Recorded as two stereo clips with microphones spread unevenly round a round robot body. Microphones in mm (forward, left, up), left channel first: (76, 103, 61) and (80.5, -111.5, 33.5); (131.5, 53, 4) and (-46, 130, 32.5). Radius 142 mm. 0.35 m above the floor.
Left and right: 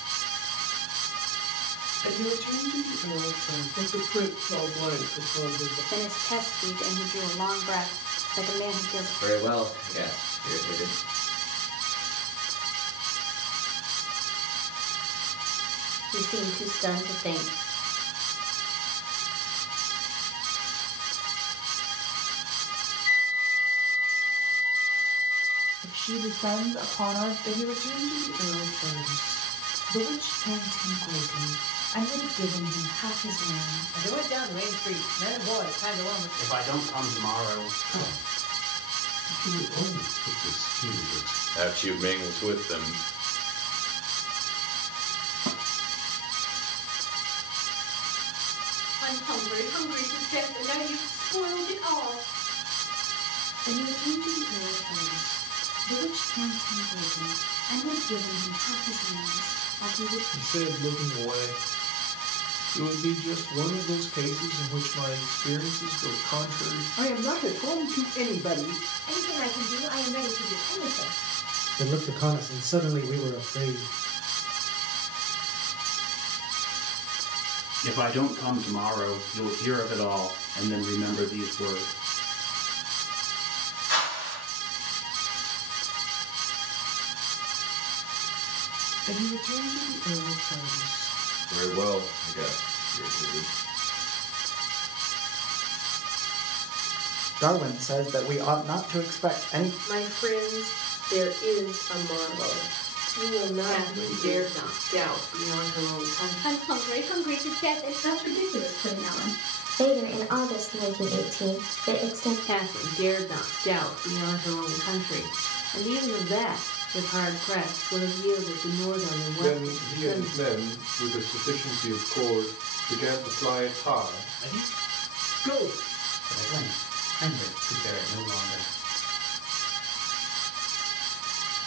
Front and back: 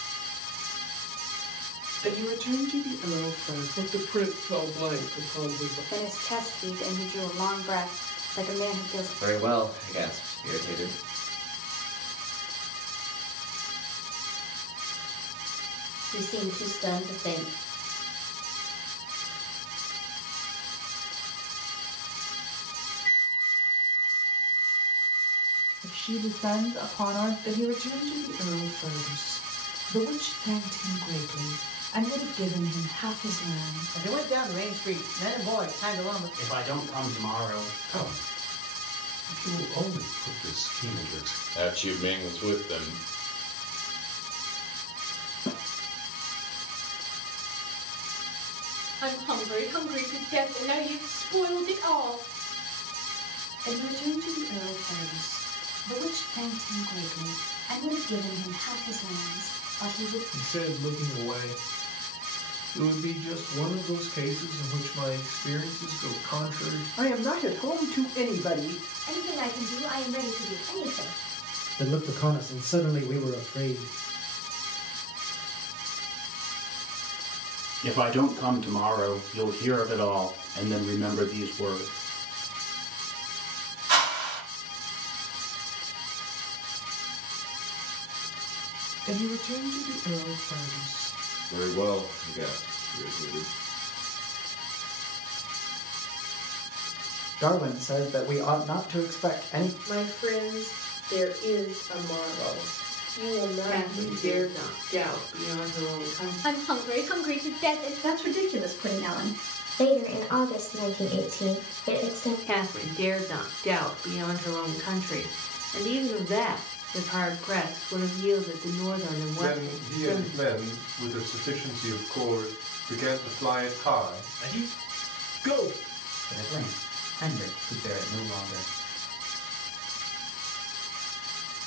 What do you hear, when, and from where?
2.0 s a woman speaking: 150° left, 2.5 m; by 3.7 s 135° left, 3.5 m
3.8 s a woman speaking: 135° left, 1.3 m
5.9 s a woman speaking: 20° left, 0.9 m
9.2 s a man speaking: 120° left, 2.5 m
16.1 s a woman speaking: 25° right, 1.1 m
23.1 s a flute: 120° left, 3 m
25.8 s a woman speaking: 100° right, 0.8 m
27.4 s a woman speaking: 170° left, 1.3 m
33.9 s a man speaking: 140° left, 2.5 m
36.4 s a man speaking: 120° right, 1.5 m
37.9 s a man speaking: 130° left, 3 m
41.5 s a man speaking: 5° left, 1.2 m
45.5 s a snare drum: 105° right, 0.5 m
49.0 s a woman speaking: 140° left, 2.5 m
53.6 s a woman speaking: 125° left, 2.0 m
60.3 s a man speaking: 120° right, 1.0 m
67.0 s a man speaking: 30° left, 0.9 m
69.1 s a woman speaking: 135° left, 2.5 m
71.8 s a man speaking: 75° right, 0.9 m
77.8 s a man speaking: 110° left, 2.5 m
83.9 s a whoosh: 140° left, 3 m
89.0 s a woman speaking: 75° left, 1.7 m
91.5 s a man speaking: 65° right, 1.4 m
97.4 s a man speaking: 55° right, 0.8 m
99.8 s a woman speaking: 10° right, 1.5 m
103.7 s a woman speaking: 95° right, 1.7 m
106.4 s a woman speaking: 50° left, 0.9 m
108.0 s a woman speaking: 135° left, 1.9 m
109.8 s a woman speaking: 50° right, 1.1 m
112.5 s a woman speaking: 30° left, 1.0 m
119.4 s a man speaking: 135° left, 2.5 m
124.4 s a man speaking: 125° left, 3 m
126.3 s a man speaking: 120° right, 1.6 m